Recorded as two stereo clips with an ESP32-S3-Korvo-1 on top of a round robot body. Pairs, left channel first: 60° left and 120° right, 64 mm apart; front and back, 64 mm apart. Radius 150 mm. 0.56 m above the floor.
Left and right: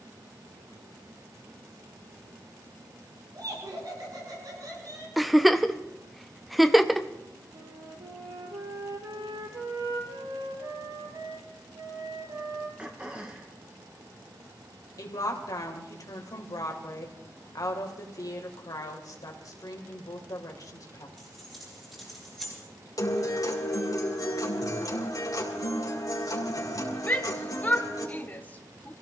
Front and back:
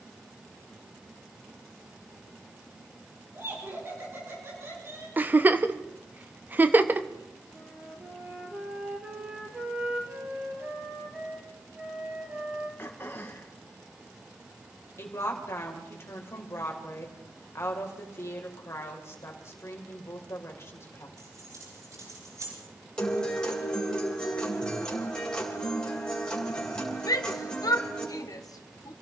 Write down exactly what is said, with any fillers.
A block down, he turned from Broadway. Out of the theater crowd stepped, streamed in both directions past.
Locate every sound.
3.3 s laughter: 130° right, 7 m; by 5.1 s 135° right, 8.5 m
5.2 s a giggle: 150° left, 1.0 m
7.5 s a flute: 110° right, 2.5 m
12.8 s throat clearing: 50° right, 2.5 m
15.0 s a woman speaking: 45° left, 3 m
21.2 s keys jangling: 155° left, 9 m
23.0 s a guitar: 75° left, 4 m
27.1 s a shout: straight ahead, 1.6 m